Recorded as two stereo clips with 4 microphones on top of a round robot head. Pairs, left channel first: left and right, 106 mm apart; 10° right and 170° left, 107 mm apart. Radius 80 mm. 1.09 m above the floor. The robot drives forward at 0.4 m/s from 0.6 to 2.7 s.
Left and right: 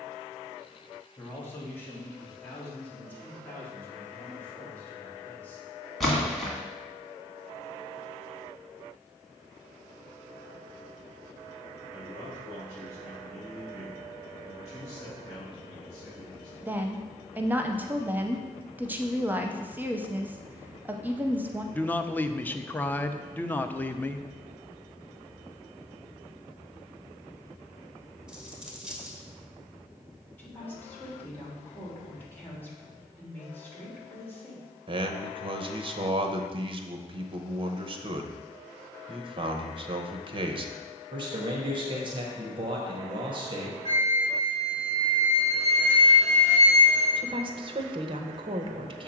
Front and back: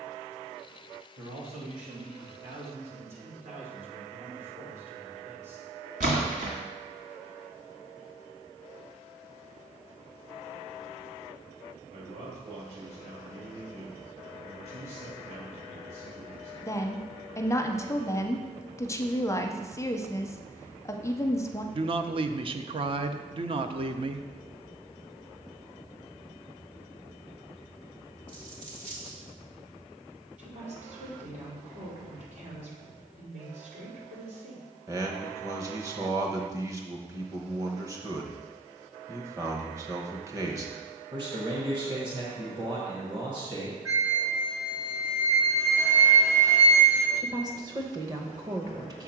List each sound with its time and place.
1.2 s a man speaking: 155° left, 2.5 m; by 5.6 s 160° left, 3 m
6.0 s a splash: straight behind, 2.5 m
11.9 s a man speaking: 145° left, 3 m
16.6 s a woman speaking: 35° right, 0.6 m
21.7 s a man speaking: 160° left, 0.6 m
28.3 s a dropped coin: 170° right, 1.4 m
30.4 s a woman speaking: 165° left, 3 m
34.9 s a man speaking: 125° right, 0.9 m
41.1 s a man speaking: 135° right, 1.4 m
43.9 s a flute: 120° right, 1.9 m
47.2 s a woman speaking: 130° right, 0.9 m